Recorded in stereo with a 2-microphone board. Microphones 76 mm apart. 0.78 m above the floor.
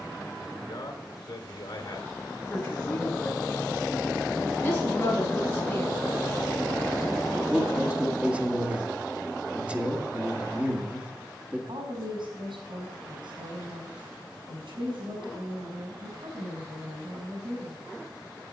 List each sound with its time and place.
0.7 s a man speaking: 70° left (ahead or behind), 2.5 m
2.5 s a woman speaking: 25° left (ahead or behind), 6 m
4.6 s a woman speaking: 30° left (ahead or behind), 5.5 m
7.5 s a man speaking: 15° right (ahead or behind), 2 m
11.7 s a woman speaking: 75° right (ahead or behind), 4.5 m